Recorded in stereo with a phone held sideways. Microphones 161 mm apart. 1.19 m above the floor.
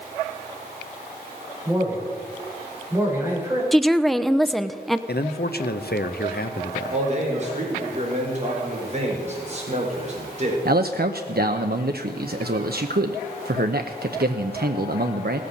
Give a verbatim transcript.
Morgan. Morgan, I encourage. She drew rein and listened, and an unfortunate affair here happened to them. All day in the street, we heard men talking of veins and smelters and dick. Alice crouched down among the trees as well as she could, for her neck kept getting entangled among the branches.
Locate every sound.
1.6 s a man speaking: 15° right (ahead or behind), 5.5 m
3.7 s a woman speaking: centre (ahead or behind), 0.5 m
5.1 s a man speaking: 75° left (ahead or behind), 0.8 m
6.9 s a man speaking: 45° right (ahead or behind), 4 m
10.7 s a man speaking: 70° right (ahead or behind), 0.7 m